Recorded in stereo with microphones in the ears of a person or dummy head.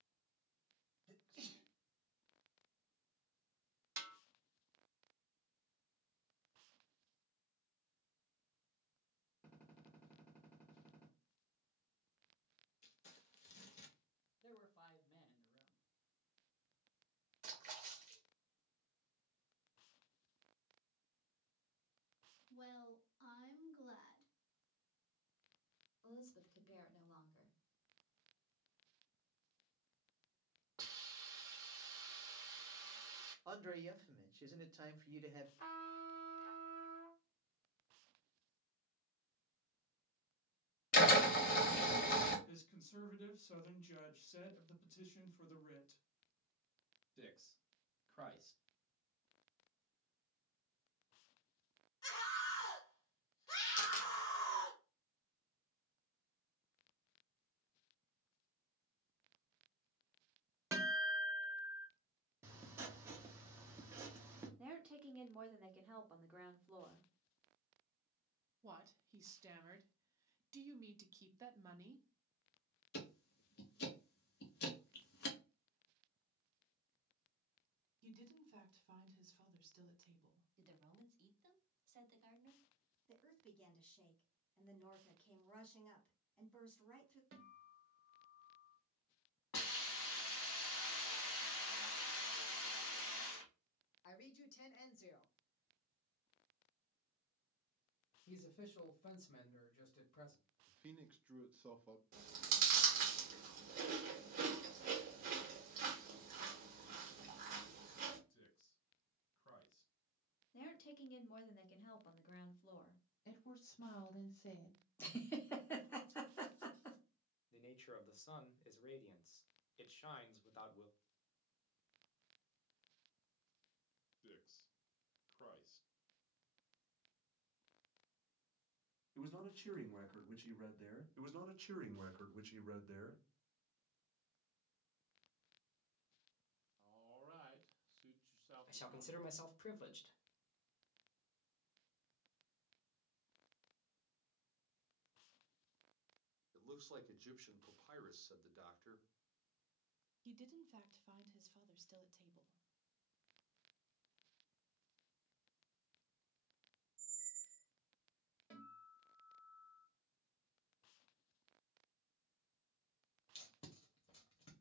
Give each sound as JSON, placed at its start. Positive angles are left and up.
{"t": 1.1, "sound": "a sneeze", "side_deg": -30, "distance_m": 0.9}
{"t": 4.0, "sound": "a snare drum", "side_deg": -15, "distance_m": 1.0}
{"t": 9.4, "sound": "a gunshot", "side_deg": 5, "distance_m": 0.9}
{"t": 12.8, "sound": "crumpling", "side_deg": 35, "distance_m": 0.7}
{"t": 14.4, "sound": "a man speaking", "side_deg": 25, "distance_m": 1.5}
{"t": 17.4, "sound": "a splash", "side_deg": -40, "distance_m": 0.6}
{"t": 22.5, "sound": "a woman speaking", "side_deg": 70, "distance_m": 1.0}
{"t": 26.0, "sound": "a woman speaking", "side_deg": 80, "distance_m": 1.1}
{"t": 30.8, "sound": "a hiss", "side_deg": -20, "distance_m": 0.9}
{"t": 33.5, "sound": "a man speaking", "side_deg": -20, "distance_m": 0.6}
{"t": 35.6, "sound": "a trumpet", "side_deg": 40, "distance_m": 1.3}
{"t": 40.9, "sound": "a drill", "side_deg": 45, "distance_m": 1.2}
{"t": 42.5, "sound": "a woman speaking", "side_deg": 40, "distance_m": 1.0}
{"t": 47.2, "sound": "a man speaking", "side_deg": 0, "distance_m": 1.1}
{"t": 52.0, "sound": "a scream", "side_deg": 20, "distance_m": 1.3}
{"t": 53.8, "sound": "a camera shutter", "side_deg": 45, "distance_m": 0.7}
{"t": 60.7, "sound": "a guitar", "side_deg": -10, "distance_m": 0.7}
{"t": 62.4, "sound": "writing", "side_deg": -15, "distance_m": 0.7}
{"t": 64.6, "sound": "a woman speaking", "side_deg": -5, "distance_m": 0.6}
{"t": 68.6, "sound": "a woman speaking", "side_deg": -20, "distance_m": 0.6}
{"t": 72.9, "sound": "ticking", "side_deg": 55, "distance_m": 0.8}
{"t": 78.0, "sound": "a woman speaking", "side_deg": -75, "distance_m": 1.0}
{"t": 80.6, "sound": "a woman speaking", "side_deg": -50, "distance_m": 1.0}
{"t": 83.1, "sound": "a woman speaking", "side_deg": 5, "distance_m": 1.3}
{"t": 87.3, "sound": "a guitar", "side_deg": -60, "distance_m": 1.0}
{"t": 89.5, "sound": "a hiss", "side_deg": 80, "distance_m": 1.1}
{"t": 94.0, "sound": "a woman speaking", "side_deg": 60, "distance_m": 0.7}
{"t": 98.3, "sound": "a man speaking", "side_deg": 60, "distance_m": 0.7}
{"t": 100.7, "sound": "a man speaking", "side_deg": -10, "distance_m": 0.5}
{"t": 102.1, "sound": "chewing", "side_deg": -50, "distance_m": 0.9}
{"t": 108.3, "sound": "a man speaking", "side_deg": 75, "distance_m": 1.3}
{"t": 110.5, "sound": "a woman speaking", "side_deg": 50, "distance_m": 0.8}
{"t": 113.2, "sound": "a woman speaking", "side_deg": 50, "distance_m": 0.6}
{"t": 115.0, "sound": "a giggle", "side_deg": 15, "distance_m": 0.5}
{"t": 117.5, "sound": "a man speaking", "side_deg": 40, "distance_m": 0.5}
{"t": 124.2, "sound": "a man speaking", "side_deg": 45, "distance_m": 0.6}
{"t": 129.2, "sound": "a man speaking", "side_deg": 5, "distance_m": 1.2}
{"t": 131.2, "sound": "a man speaking", "side_deg": -75, "distance_m": 0.8}
{"t": 136.8, "sound": "a man speaking", "side_deg": -55, "distance_m": 0.6}
{"t": 138.7, "sound": "a man speaking", "side_deg": 40, "distance_m": 0.6}
{"t": 146.5, "sound": "a man speaking", "side_deg": -75, "distance_m": 0.7}
{"t": 150.2, "sound": "a woman speaking", "side_deg": -45, "distance_m": 0.6}
{"t": 157.0, "sound": "a squeak", "side_deg": -60, "distance_m": 0.8}
{"t": 158.5, "sound": "a guitar", "side_deg": 10, "distance_m": 1.1}
{"t": 163.3, "sound": "tape being pulled", "side_deg": 35, "distance_m": 0.6}